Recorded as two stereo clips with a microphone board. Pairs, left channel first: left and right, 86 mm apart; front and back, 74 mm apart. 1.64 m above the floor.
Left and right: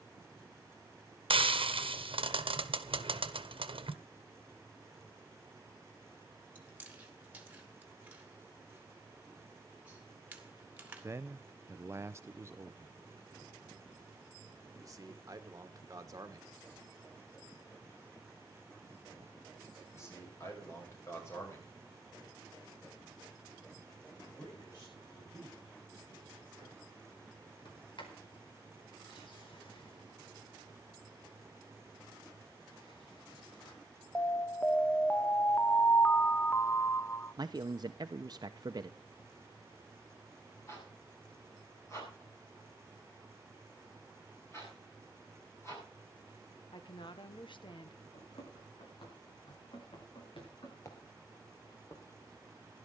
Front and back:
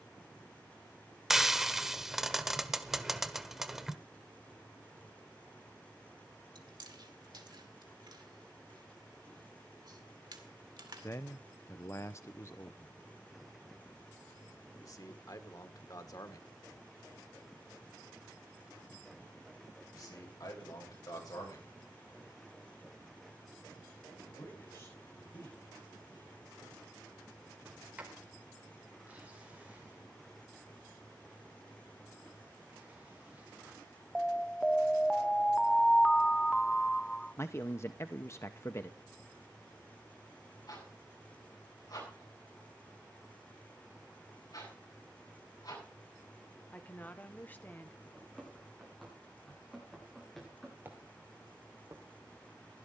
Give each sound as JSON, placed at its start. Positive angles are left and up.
{"t": 1.3, "sound": "frying", "azimuth_deg": -95, "distance_m": 1.2}
{"t": 6.5, "sound": "chewing", "azimuth_deg": -165, "distance_m": 2.5}
{"t": 11.0, "sound": "a man speaking", "azimuth_deg": -40, "distance_m": 0.6}
{"t": 14.8, "sound": "a man speaking", "azimuth_deg": -40, "distance_m": 1.7}
{"t": 19.9, "sound": "a man speaking", "azimuth_deg": 30, "distance_m": 6.5}
{"t": 24.0, "sound": "a woman speaking", "azimuth_deg": 35, "distance_m": 9.5}
{"t": 27.6, "sound": "a sliding door", "azimuth_deg": 110, "distance_m": 4.5}
{"t": 34.1, "sound": "an alarm", "azimuth_deg": 75, "distance_m": 0.5}
{"t": 37.4, "sound": "a man speaking", "azimuth_deg": -55, "distance_m": 0.9}
{"t": 40.7, "sound": "a zipper", "azimuth_deg": 30, "distance_m": 9.0}
{"t": 46.7, "sound": "a woman speaking", "azimuth_deg": 65, "distance_m": 1.4}
{"t": 48.1, "sound": "running footsteps", "azimuth_deg": 90, "distance_m": 8.0}
{"t": 50.9, "sound": "footsteps", "azimuth_deg": 130, "distance_m": 2.5}